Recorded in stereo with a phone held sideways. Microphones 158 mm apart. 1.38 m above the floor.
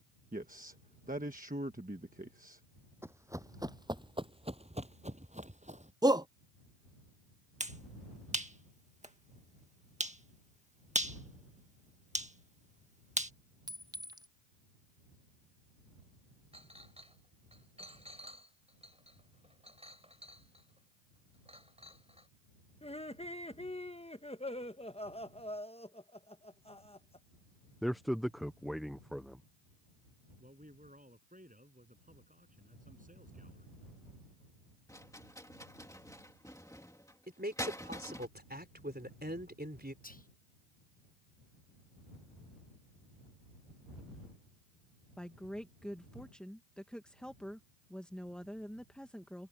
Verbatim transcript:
Yes, that is sure to be the case. Oh! There stood the cook waiting for them. What we were all afraid of was a public auction at some sales gallery. It makes it possible to act with an end in view. By great good fortune, the cook's helper was no other than the peasant girl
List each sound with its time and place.
0.3 s a man speaking: 60° right (ahead or behind)
3.0 s running footsteps: 15° right (ahead or behind); by 5.9 s 45° right (ahead or behind)
6.0 s a shout: 25° right (ahead or behind)
7.6 s a finger snap: 50° right (ahead or behind)
13.7 s a clink: 25° right (ahead or behind)
16.5 s a clink: 40° right (ahead or behind)
22.8 s laughter: 40° left (ahead or behind)
27.8 s a man speaking: centre (ahead or behind)
30.4 s a man speaking: 60° right (ahead or behind)
34.9 s a rattle: 20° left (ahead or behind)
37.3 s a man speaking: 85° right
40.0 s whispering: 60° left (ahead or behind)
45.2 s a woman speaking: 5° left (ahead or behind)